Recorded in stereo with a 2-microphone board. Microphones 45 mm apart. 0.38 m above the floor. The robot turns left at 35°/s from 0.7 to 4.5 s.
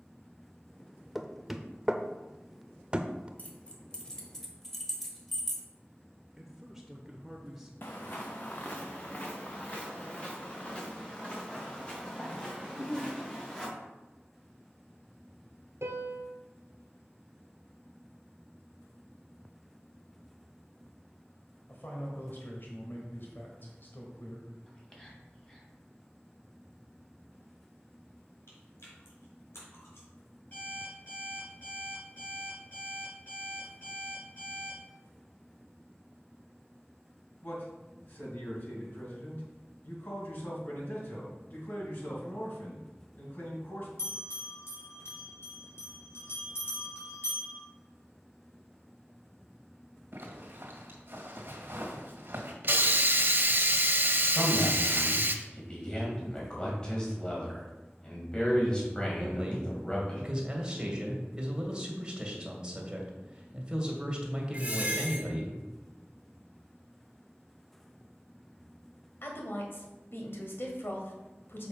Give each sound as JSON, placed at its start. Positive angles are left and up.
{"t": 1.1, "sound": "knocking", "side_deg": 0, "distance_m": 0.6}
{"t": 3.4, "sound": "keys jangling", "side_deg": 35, "distance_m": 1.2}
{"t": 6.4, "sound": "a man speaking", "side_deg": -10, "distance_m": 0.8}
{"t": 7.8, "sound": "footsteps", "side_deg": 50, "distance_m": 1.2}
{"t": 12.7, "sound": "a giggle", "side_deg": -10, "distance_m": 2.0}
{"t": 15.8, "sound": "a piano", "side_deg": -85, "distance_m": 1.3}
{"t": 21.7, "sound": "a man speaking", "side_deg": 50, "distance_m": 1.4}
{"t": 24.7, "sound": "whispering", "side_deg": 15, "distance_m": 2.5}
{"t": 28.5, "sound": "chewing", "side_deg": 65, "distance_m": 4.0}
{"t": 30.5, "sound": "an alarm clock", "side_deg": 35, "distance_m": 3.5}
{"t": 37.4, "sound": "a man speaking", "side_deg": 50, "distance_m": 2.5}
{"t": 44.0, "sound": "a bell", "side_deg": 70, "distance_m": 3.5}
{"t": 50.1, "sound": "a zipper", "side_deg": -55, "distance_m": 1.8}
{"t": 52.6, "sound": "a hiss", "side_deg": -55, "distance_m": 0.8}
{"t": 54.4, "sound": "a man speaking", "side_deg": 20, "distance_m": 2.0}
{"t": 59.2, "sound": "a man speaking", "side_deg": -20, "distance_m": 1.8}
{"t": 64.5, "sound": "a squeak", "side_deg": -30, "distance_m": 1.5}
{"t": 69.2, "sound": "a woman speaking", "side_deg": 55, "distance_m": 1.6}